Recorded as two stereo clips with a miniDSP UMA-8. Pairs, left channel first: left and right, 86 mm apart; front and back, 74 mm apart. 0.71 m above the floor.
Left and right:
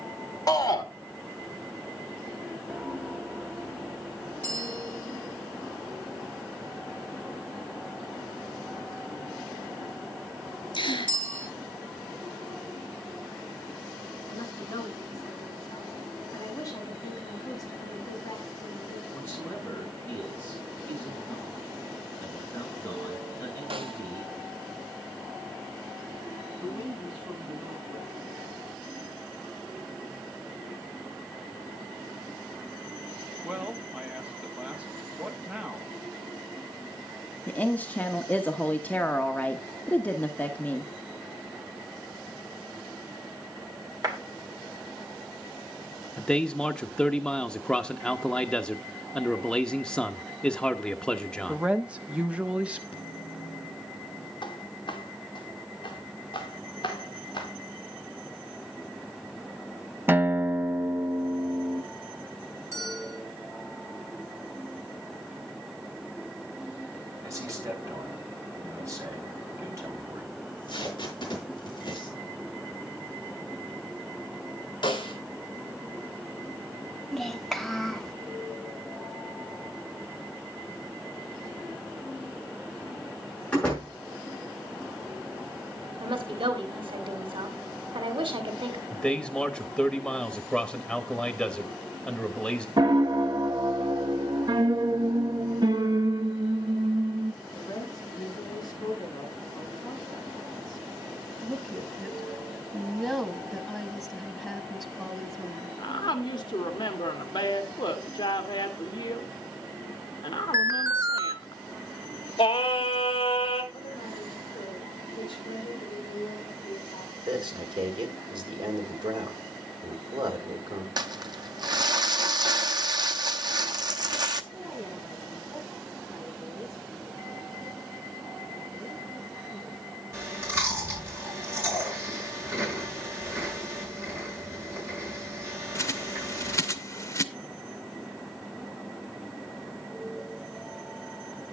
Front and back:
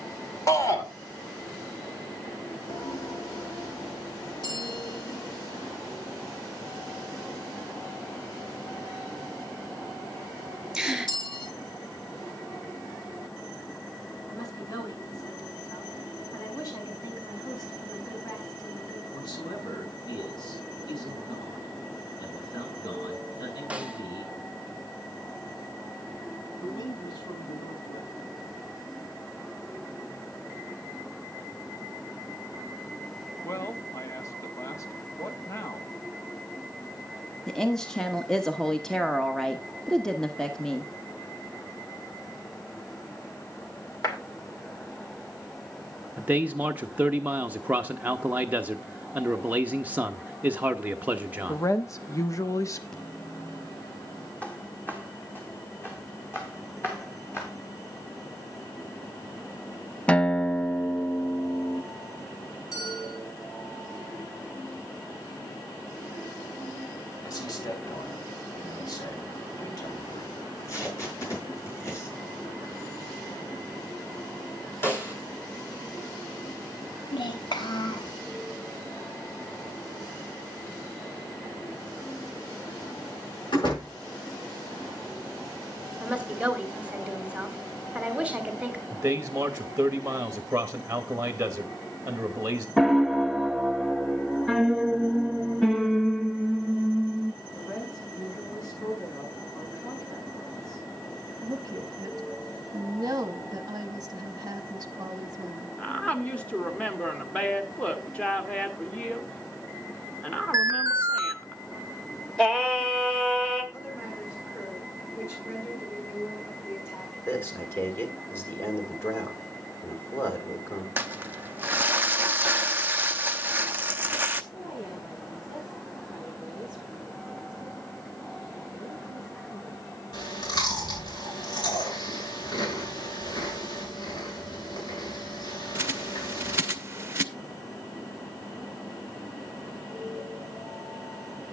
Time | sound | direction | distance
0.5 | a shout | 45° left | 2 m
2.7 | a piano | 10° right | 2 m
4.4 | a bell | 20° left | 9.5 m
10.7 | a gasp | 95° left | 2 m
14.3 | a woman speaking | 40° left | 4.5 m
19.1 | a man speaking | 20° left | 6.5 m
23.7 | a snare drum | 105° right | 0.8 m
26.6 | a man speaking | 15° right | 7.5 m
33.4 | a man speaking | 20° right | 1.3 m
37.5 | a woman speaking | 65° left | 1.1 m
44.0 | a clap | 40° right | 2.5 m
46.2 | a man speaking | 155° left | 0.7 m
51.5 | a woman speaking | 20° right | 0.9 m
52.9 | a microwave | 80° left | 4.5 m
54.4 | footsteps | 70° left | 1.6 m
60.1 | a guitar | 60° right | 0.6 m
62.7 | a bell | 40° right | 3 m
67.2 | a man speaking | 35° right | 4 m
70.4 | tape being pulled | 50° left | 5 m
74.8 | a snare drum | 60° left | 3.5 m
77.1 | a child speaking | straight ahead | 1.3 m
83.5 | a door slam | 15° left | 6.5 m
86.0 | a woman speaking | 105° right | 2 m
88.9 | a man speaking | 165° left | 1.2 m
92.8 | a piano | 90° right | 0.8 m
97.5 | a woman speaking | 35° left | 7 m
101.4 | a woman speaking | 175° right | 1.1 m
105.8 | a woman speaking | 70° left | 1.7 m
110.5 | an alarm | 140° right | 0.9 m
112.4 | singing | 80° left | 1.7 m
113.7 | a woman speaking | 55° left | 6 m
117.3 | a man speaking | 60° right | 2.5 m
121.0 | crumpling | 120° right | 0.7 m
124.5 | a woman speaking | 5° right | 8 m
130.1 | chewing | 25° right | 8 m
135.8 | a bird | 130° left | 0.8 m